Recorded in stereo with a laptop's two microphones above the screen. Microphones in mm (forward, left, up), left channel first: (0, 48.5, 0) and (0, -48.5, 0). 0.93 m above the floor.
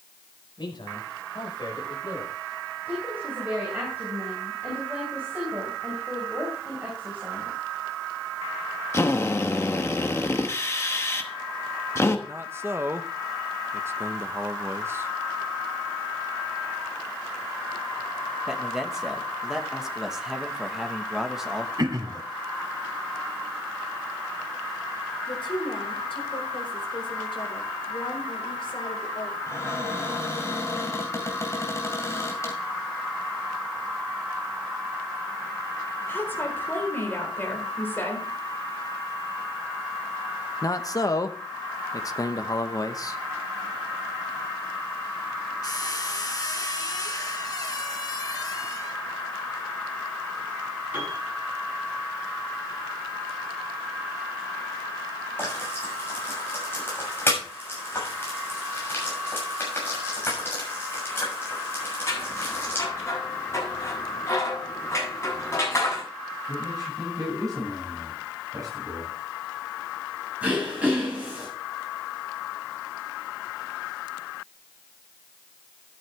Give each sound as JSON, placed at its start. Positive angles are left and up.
{"t": 0.6, "sound": "a man speaking", "side_deg": 60, "distance_m": 4.5}
{"t": 2.9, "sound": "a woman speaking", "side_deg": -20, "distance_m": 4.0}
{"t": 8.9, "sound": "a drill", "side_deg": 30, "distance_m": 1.1}
{"t": 12.3, "sound": "a man speaking", "side_deg": -25, "distance_m": 0.7}
{"t": 18.5, "sound": "a man speaking", "side_deg": -5, "distance_m": 1.2}
{"t": 21.8, "sound": "throat clearing", "side_deg": -50, "distance_m": 2.0}
{"t": 25.3, "sound": "a woman speaking", "side_deg": 70, "distance_m": 4.5}
{"t": 29.5, "sound": "a cupboard door", "side_deg": 30, "distance_m": 2.5}
{"t": 36.1, "sound": "a woman speaking", "side_deg": 20, "distance_m": 4.0}
{"t": 40.6, "sound": "a man speaking", "side_deg": 40, "distance_m": 0.9}
{"t": 45.6, "sound": "a squeak", "side_deg": 45, "distance_m": 0.9}
{"t": 50.9, "sound": "a piano", "side_deg": -20, "distance_m": 9.0}
{"t": 55.4, "sound": "frying", "side_deg": 25, "distance_m": 6.5}
{"t": 62.1, "sound": "scissors", "side_deg": 30, "distance_m": 7.0}
{"t": 66.5, "sound": "a man speaking", "side_deg": -35, "distance_m": 6.5}
{"t": 70.4, "sound": "throat clearing", "side_deg": -15, "distance_m": 5.5}